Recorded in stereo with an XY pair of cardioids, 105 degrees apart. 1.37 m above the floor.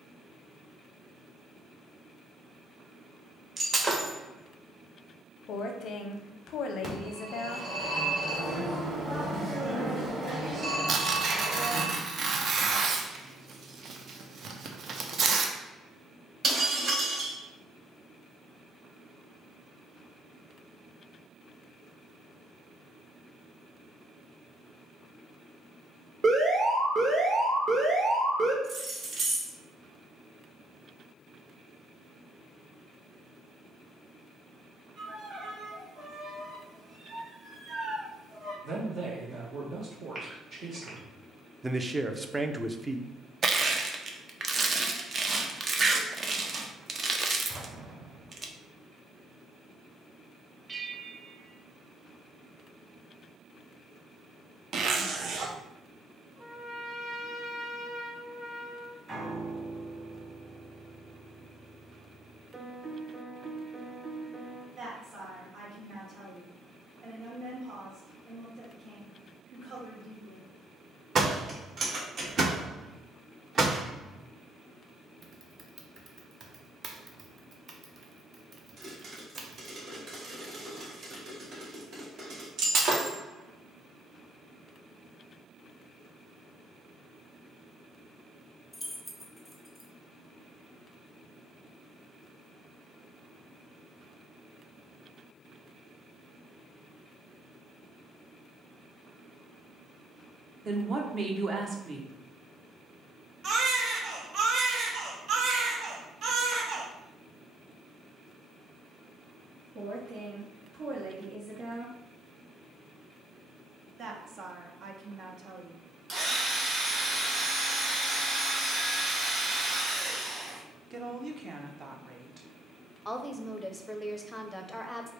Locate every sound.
3.6 s breaking glass: 30° right, 1.3 m
5.5 s a woman speaking: 70° left, 0.6 m
6.8 s a phone ringing: 40° right, 1.5 m
10.9 s tearing paper: 55° right, 0.6 m
16.4 s breaking glass: 40° right, 2 m
26.2 s an alarm: 40° right, 1.5 m
28.6 s keys jangling: 60° right, 1.4 m
35.0 s a violin: 70° right, 1.6 m
38.6 s a man speaking: 55° right, 0.9 m
40.1 s a gasp: 30° right, 1.7 m
41.6 s a man speaking: 15° right, 0.5 m
43.4 s crushing: 40° right, 0.6 m
47.5 s an explosion: 25° right, 1.8 m
50.7 s a bell: 25° right, 0.5 m
54.7 s a zipper: 65° right, 0.6 m
56.4 s a trumpet: 25° right, 0.9 m
59.1 s a piano: 30° right, 2 m
62.5 s a piano: 15° right, 0.6 m
64.8 s a woman speaking: 45° right, 1.5 m
71.2 s a door slam: 50° right, 1.5 m
75.2 s typing on a keyboard: 45° right, 0.7 m
78.8 s a pop: 60° right, 2.0 m
82.6 s breaking glass: 65° right, 1.7 m
88.7 s keys jangling: 15° left, 0.8 m
100.7 s a woman speaking: 45° right, 1.0 m
103.4 s a baby crying: 60° right, 0.9 m
109.8 s a woman speaking: 65° right, 1.1 m
114.0 s a woman speaking: 60° right, 0.8 m
116.1 s a drill: 55° right, 1.7 m
120.9 s a woman speaking: 35° right, 0.8 m
123.0 s a woman speaking: 10° left, 0.7 m